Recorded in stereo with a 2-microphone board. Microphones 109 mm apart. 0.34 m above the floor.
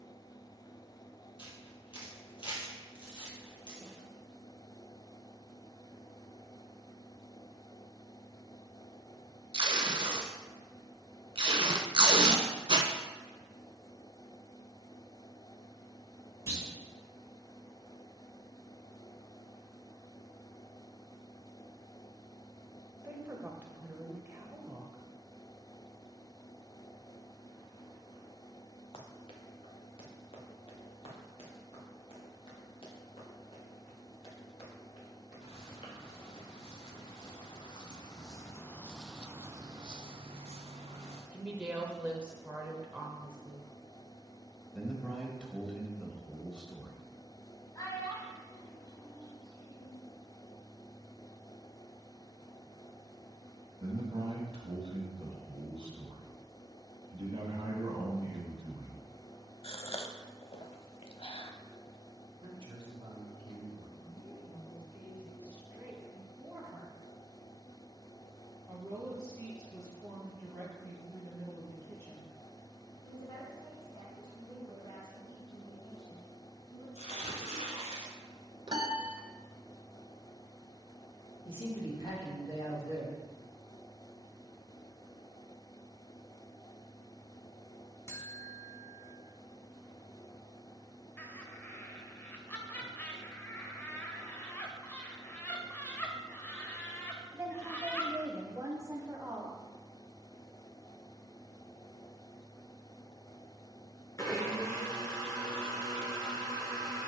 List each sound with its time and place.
1.4 s a camera shutter: 50° left (ahead or behind), 2.5 m
3.8 s a snare drum: 10° left (ahead or behind), 3 m
9.5 s tape being pulled: 55° right (ahead or behind), 0.8 m
16.5 s a clunk: 25° right (ahead or behind), 1.5 m
23.0 s a woman speaking: 20° right (ahead or behind), 1.1 m
28.9 s running footsteps: 60° left (ahead or behind), 1.3 m; by 36.4 s 55° left (ahead or behind), 7 m
35.4 s footsteps: 65° left (ahead or behind), 2.5 m; by 41.2 s 80° right, 1.4 m
41.3 s a woman speaking: 10° right (ahead or behind), 0.9 m
44.7 s a man speaking: 10° left (ahead or behind), 1.9 m
47.8 s a child speaking: 35° left (ahead or behind), 1.7 m
53.8 s a man speaking: 55° right (ahead or behind), 1.6 m
59.6 s a gasp: 60° left (ahead or behind), 0.6 m
62.4 s a man speaking: 60° right (ahead or behind), 3 m
64.0 s a woman speaking: 15° right (ahead or behind), 2.5 m
68.7 s a woman speaking: 20° left (ahead or behind), 2 m
73.0 s a woman speaking: 55° left (ahead or behind), 3 m
77.0 s tearing paper: 70° left (ahead or behind), 1.0 m
78.7 s a piano: 45° right (ahead or behind), 0.8 m
81.5 s a man speaking: 55° left (ahead or behind), 2.5 m
88.1 s a buzzer: 25° left (ahead or behind), 1.2 m
91.2 s laughter: 20° left (ahead or behind), 1.0 m
97.3 s a woman speaking: 25° right (ahead or behind), 2 m
104.2 s a blender: 30° left (ahead or behind), 2.0 m